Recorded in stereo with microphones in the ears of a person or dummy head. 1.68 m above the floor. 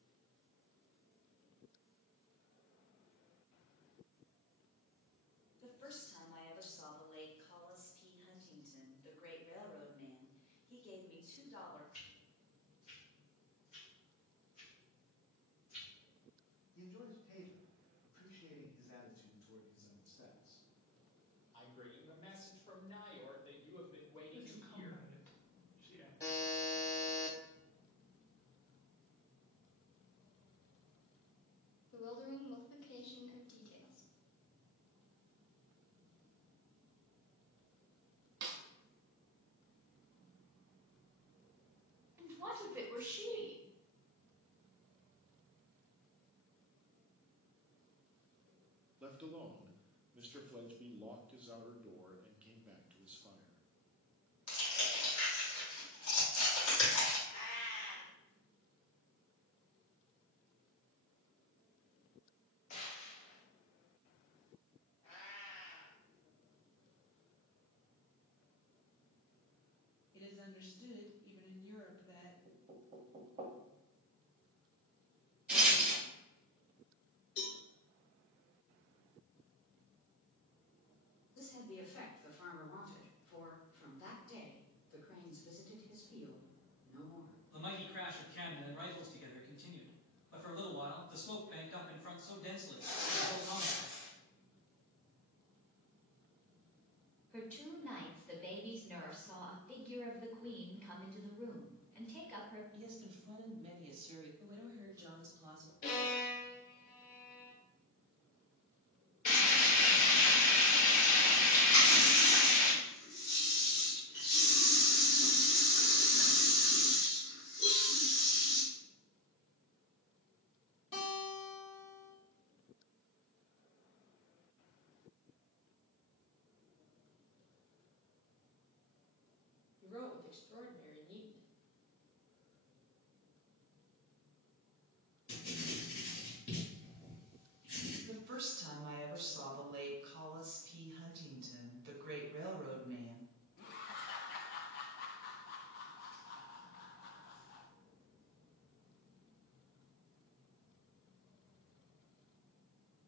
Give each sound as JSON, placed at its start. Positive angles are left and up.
{"t": 5.6, "sound": "a woman speaking", "side_deg": 35, "distance_m": 1.6}
{"t": 11.9, "sound": "a whoosh", "side_deg": 40, "distance_m": 0.9}
{"t": 16.8, "sound": "a man speaking", "side_deg": 70, "distance_m": 1.0}
{"t": 21.5, "sound": "a man speaking", "side_deg": 30, "distance_m": 1.2}
{"t": 24.3, "sound": "a woman speaking", "side_deg": 10, "distance_m": 1.1}
{"t": 26.2, "sound": "a buzzer", "side_deg": 15, "distance_m": 0.7}
{"t": 31.9, "sound": "a woman speaking", "side_deg": 75, "distance_m": 0.9}
{"t": 38.4, "sound": "a snare drum", "side_deg": -55, "distance_m": 0.6}
{"t": 42.2, "sound": "a woman speaking", "side_deg": -10, "distance_m": 0.9}
{"t": 49.0, "sound": "a man speaking", "side_deg": -5, "distance_m": 0.6}
{"t": 54.5, "sound": "crushing", "side_deg": 85, "distance_m": 1.8}
{"t": 57.3, "sound": "a cat meowing", "side_deg": 50, "distance_m": 1.8}
{"t": 62.7, "sound": "a gunshot", "side_deg": 40, "distance_m": 0.7}
{"t": 65.0, "sound": "a cat meowing", "side_deg": 25, "distance_m": 1.9}
{"t": 70.1, "sound": "a woman speaking", "side_deg": 20, "distance_m": 0.8}
{"t": 72.5, "sound": "knocking", "side_deg": -25, "distance_m": 0.5}
{"t": 75.5, "sound": "a rattle", "side_deg": -5, "distance_m": 0.7}
{"t": 77.4, "sound": "a cowbell", "side_deg": 65, "distance_m": 1.6}
{"t": 81.3, "sound": "a woman speaking", "side_deg": 75, "distance_m": 1.9}
{"t": 87.5, "sound": "a man speaking", "side_deg": 75, "distance_m": 1.9}
{"t": 92.8, "sound": "a zipper", "side_deg": 40, "distance_m": 1.2}
{"t": 97.3, "sound": "a woman speaking", "side_deg": 5, "distance_m": 1.0}
{"t": 102.7, "sound": "a woman speaking", "side_deg": -30, "distance_m": 0.9}
{"t": 104.4, "sound": "a woman speaking", "side_deg": -20, "distance_m": 0.9}
{"t": 105.8, "sound": "a violin", "side_deg": 40, "distance_m": 1.1}
{"t": 109.2, "sound": "frying", "side_deg": 40, "distance_m": 1.9}
{"t": 111.7, "sound": "a running tap", "side_deg": 55, "distance_m": 1.4}
{"t": 117.6, "sound": "a cowbell", "side_deg": 45, "distance_m": 1.0}
{"t": 120.9, "sound": "a guitar", "side_deg": 45, "distance_m": 1.7}
{"t": 129.8, "sound": "a woman speaking", "side_deg": 30, "distance_m": 1.7}
{"t": 135.3, "sound": "writing", "side_deg": 35, "distance_m": 1.7}
{"t": 138.1, "sound": "a woman speaking", "side_deg": -60, "distance_m": 1.0}
{"t": 143.6, "sound": "laughter", "side_deg": 50, "distance_m": 0.6}